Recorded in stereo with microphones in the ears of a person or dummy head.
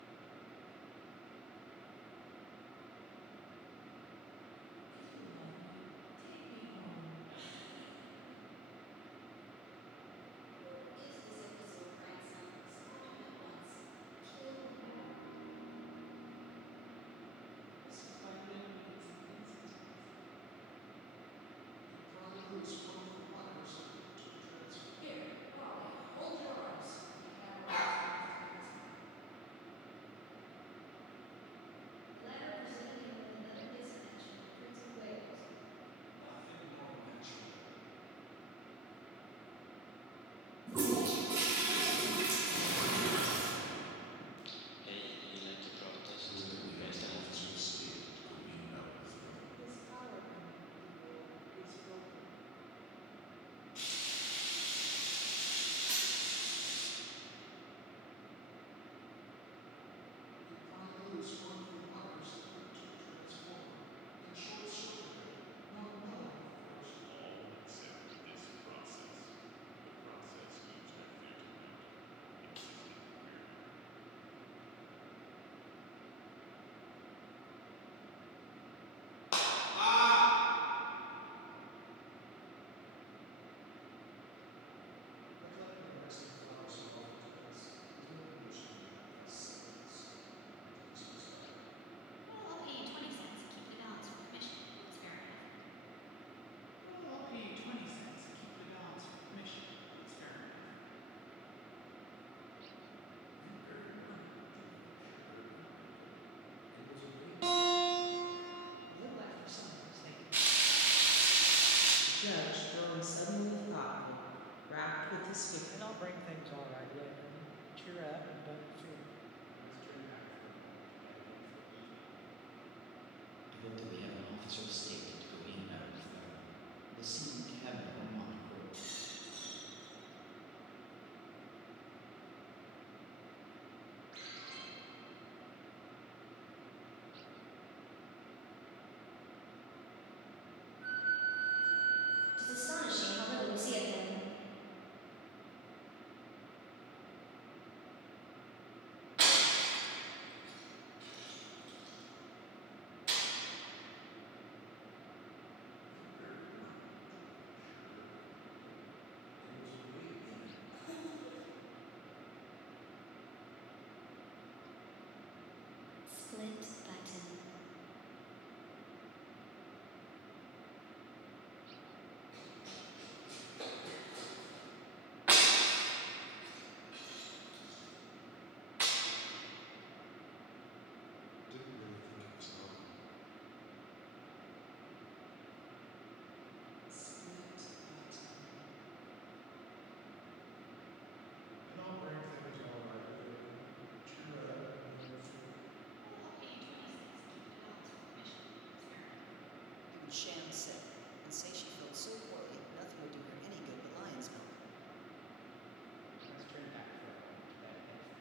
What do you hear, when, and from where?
4.9 s a woman speaking: 55° left (ahead or behind), 2.5 m
7.3 s a giggle: 25° right (ahead or behind), 0.9 m
10.6 s a woman speaking: 20° right (ahead or behind), 2.5 m
14.8 s a guitar: 35° right (ahead or behind), 1.1 m
17.8 s a woman speaking: 40° right (ahead or behind), 1.0 m
21.9 s a woman speaking: 55° right (ahead or behind), 2.5 m
25.0 s a woman speaking: 70° left (ahead or behind), 1.7 m
27.7 s a dog barking: 30° left (ahead or behind), 0.9 m
32.1 s a woman speaking: 10° right (ahead or behind), 2 m
36.1 s a man speaking: 65° left (ahead or behind), 1.3 m
40.7 s a toilet flushing: 10° right (ahead or behind), 0.8 m
42.5 s an explosion: 55° left (ahead or behind), 1.1 m
44.2 s singing: 35° left (ahead or behind), 0.6 m
46.2 s a man speaking: 80° left, 1.6 m
49.6 s a woman speaking: 15° right (ahead or behind), 1.2 m
53.8 s frying: 40° left (ahead or behind), 1.1 m
55.9 s a dropped coin: 15° right (ahead or behind), 1.0 m
60.5 s a woman speaking: 40° left (ahead or behind), 2.5 m
67.1 s a man speaking: 40° right (ahead or behind), 0.9 m
72.6 s a snare drum: 35° left (ahead or behind), 0.5 m
79.3 s a scream: 80° left, 1.1 m
85.4 s a man speaking: 75° right (ahead or behind), 1.7 m
92.3 s a woman speaking: 75° left (ahead or behind), 1.2 m
96.8 s a woman speaking: 65° left (ahead or behind), 0.6 m
103.4 s a man speaking: 50° left (ahead or behind), 0.7 m
107.4 s a guitar: 20° right (ahead or behind), 0.6 m
108.9 s a man speaking: 60° right (ahead or behind), 0.7 m
110.3 s frying: 10° right (ahead or behind), 0.6 m
112.1 s a woman speaking: 65° left (ahead or behind), 0.5 m
115.7 s a man speaking: 5° left (ahead or behind), 0.6 m
119.5 s a man speaking: 55° right (ahead or behind), 1.6 m
123.5 s a man speaking: 40° right (ahead or behind), 1.3 m
128.7 s a rattle: 5° left (ahead or behind), 0.9 m
134.1 s a ringtone: 70° right (ahead or behind), 2 m
140.8 s a flute: 65° right (ahead or behind), 2.5 m
142.4 s a woman speaking: 10° right (ahead or behind), 2 m
149.2 s breaking glass: 60° right (ahead or behind), 1.6 m
155.9 s a man speaking: 50° left (ahead or behind), 1.0 m
160.7 s laughter: 50° left (ahead or behind), 1.4 m
166.1 s a woman speaking: 10° right (ahead or behind), 0.5 m
172.3 s running footsteps: 20° right (ahead or behind), 1.6 m; by 174.6 s 10° left (ahead or behind), 1.5 m
175.3 s breaking glass: 5° right (ahead or behind), 0.7 m
181.4 s a man speaking: 40° left (ahead or behind), 0.8 m
186.9 s a woman speaking: 10° right (ahead or behind), 1.5 m
191.7 s a man speaking: 80° right, 2 m
196.0 s a woman speaking: 55° right (ahead or behind), 1.7 m
199.9 s a man speaking: 85° right, 0.7 m
206.2 s a man speaking: 25° right (ahead or behind), 0.9 m